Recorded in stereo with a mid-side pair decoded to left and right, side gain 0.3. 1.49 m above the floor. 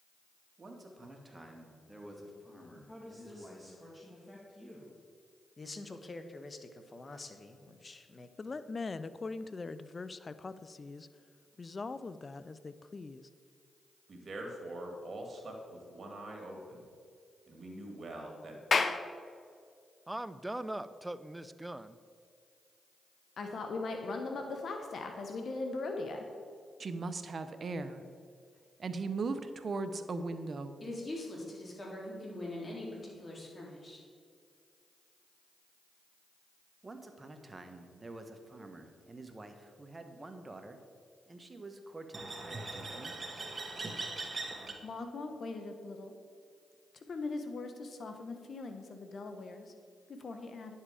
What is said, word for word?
Once upon a time, there was a farmer How does and his this wife. misfortune affect you? The essential characteristic of philosophy, which make But let men, according to their diverse hypotheses, resolve of that as they please. We therefore all slept with one eye open, and we knew well that I'm done up toting this gun. I thought we might run them up the Flagstaff as we did in Barodia. She must have air. And he moved towards a window. It is useless to discover who can win in any particular skirmish. Once upon a time, there was a farmer and his wife who had one daughter, and she was courted by a gentleman. Mogwai waited a little to permit his words to soften the feelings of the Delawares before he added,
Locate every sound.
0.6 s a man speaking: 45° right, 2 m; by 3.9 s 25° left, 4 m
2.9 s a woman speaking: 15° left, 2.5 m
5.6 s a man speaking: 35° left, 1.1 m
8.4 s a woman speaking: 40° left, 0.5 m
14.1 s a man speaking: 50° right, 2.5 m
18.7 s a clap: 50° left, 0.7 m
20.1 s a man speaking: 15° right, 0.5 m
23.4 s a woman speaking: 65° left, 1.0 m
26.8 s a woman speaking: 55° right, 0.8 m
30.8 s a woman speaking: 35° left, 3.5 m
36.8 s a man speaking: 30° right, 1.3 m
42.1 s a bird: 40° right, 1.6 m
44.8 s a woman speaking: 60° left, 1.2 m